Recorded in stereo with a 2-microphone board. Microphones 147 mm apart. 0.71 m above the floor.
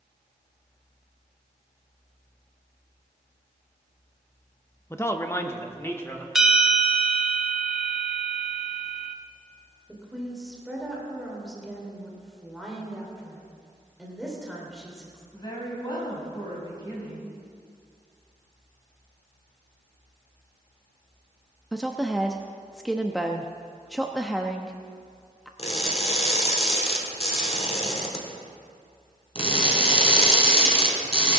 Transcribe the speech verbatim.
Well, I'll remind you that's the nature of it. The queen spread out her arms again and went flying after him. And this time she said, "Very well for a beginning." Cut off the head, skin and bone. Chop the herring.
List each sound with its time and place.
4.9 s a man speaking: 15° left (ahead or behind), 0.7 m
6.3 s a bell: 5° right (ahead or behind), 0.7 m
9.9 s a woman speaking: centre (ahead or behind), 2.5 m
15.3 s a woman speaking: 30° left (ahead or behind), 4 m
21.7 s a woman speaking: centre (ahead or behind), 0.6 m
25.6 s crushing: 45° left (ahead or behind), 1.8 m
29.4 s crushing: 40° left (ahead or behind), 2 m